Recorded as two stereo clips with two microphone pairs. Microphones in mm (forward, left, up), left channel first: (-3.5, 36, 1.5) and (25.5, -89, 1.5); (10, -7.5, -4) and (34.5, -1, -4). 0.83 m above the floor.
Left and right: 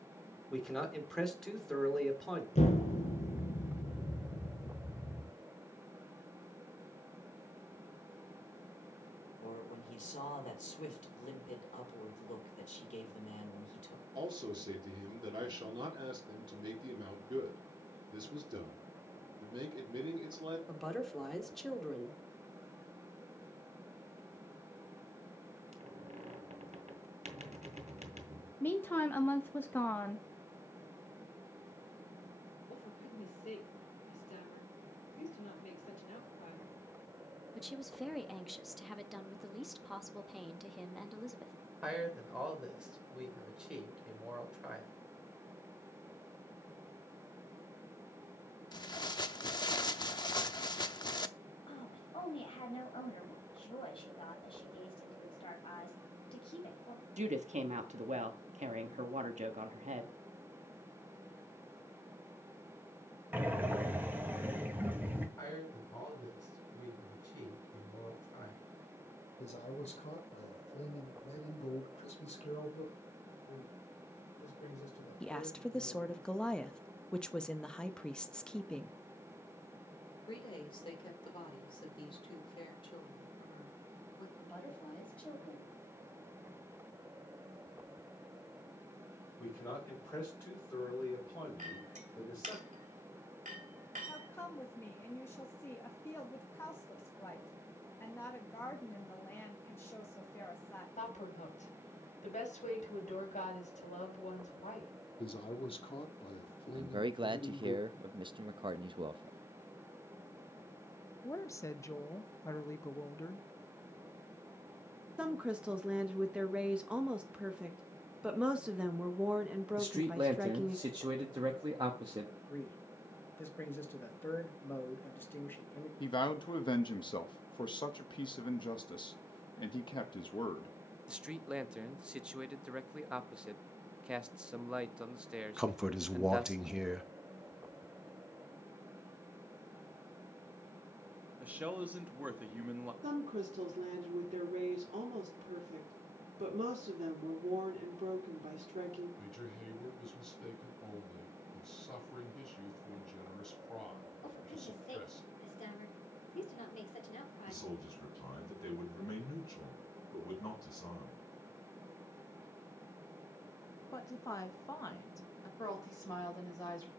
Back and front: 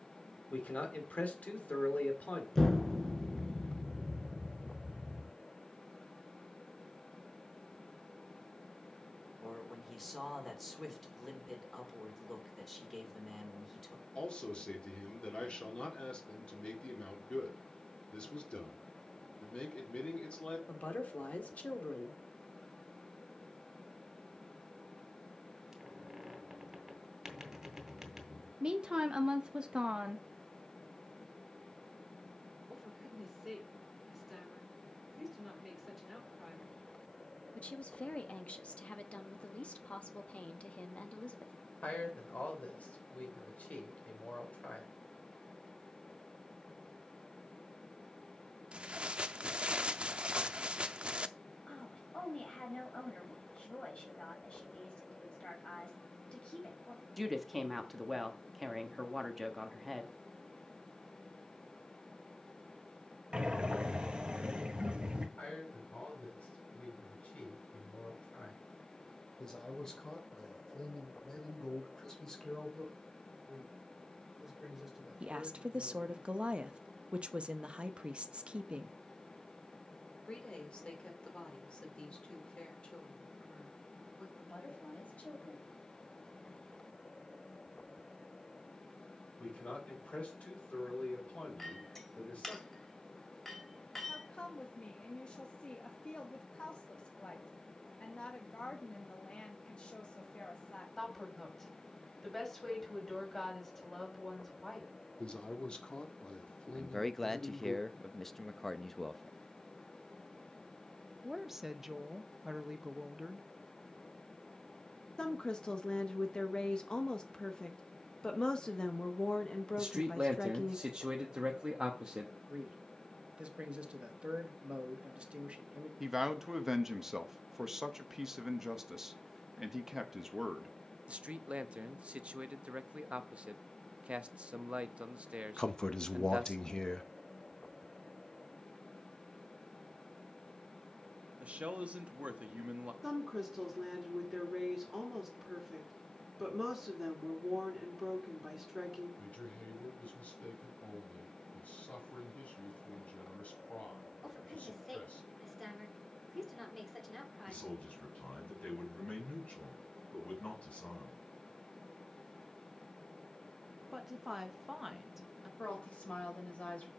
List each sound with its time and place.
0.5 s a man speaking: 170° right, 2 m
2.5 s an explosion: 120° left, 2 m
9.4 s a man speaking: 115° left, 2.5 m
14.2 s a man speaking: 125° right, 2.5 m
20.7 s a woman speaking: 170° right, 1.7 m
25.7 s a squeak: 55° right, 2 m
28.6 s a woman speaking: 35° left, 0.6 m
32.7 s a woman speaking: 105° left, 3 m
37.5 s a woman speaking: 165° right, 1.0 m
41.8 s a man speaking: 160° right, 3 m
48.7 s tearing paper: 50° left, 0.5 m
51.7 s a woman speaking: 150° left, 4 m
57.2 s a woman speaking: 75° right, 1.2 m
63.3 s breathing: 10° right, 1.0 m
65.4 s a man speaking: 170° left, 5 m
69.4 s a man speaking: 130° left, 3 m
73.5 s a man speaking: 105° left, 3 m
75.2 s a woman speaking: 20° left, 0.7 m
80.3 s a woman speaking: 150° left, 3 m
84.4 s a woman speaking: 175° right, 4 m
89.4 s a man speaking: 175° left, 4.5 m
91.6 s a clink: 90° right, 2 m
94.1 s a woman speaking: 170° left, 0.9 m
101.0 s a woman speaking: 120° left, 4 m
105.2 s a man speaking: 150° left, 1.4 m
106.7 s a man speaking: 90° right, 0.5 m
111.2 s a woman speaking: 75° left, 0.6 m
115.2 s a woman speaking: 150° right, 0.8 m
119.8 s a man speaking: 30° right, 1.0 m
122.5 s a man speaking: 35° left, 1.3 m
126.0 s a man speaking: 80° left, 0.9 m
131.1 s a man speaking: straight ahead, 0.6 m
135.6 s a man speaking: 155° right, 0.8 m
141.4 s a man speaking: straight ahead, 1.1 m
143.0 s a woman speaking: 60° right, 1.8 m
149.2 s a man speaking: 170° right, 4 m
154.2 s a woman speaking: 110° left, 2.0 m
157.5 s a man speaking: 165° left, 4.5 m
163.9 s a woman speaking: 85° left, 1.0 m
165.6 s a woman speaking: 165° left, 4.5 m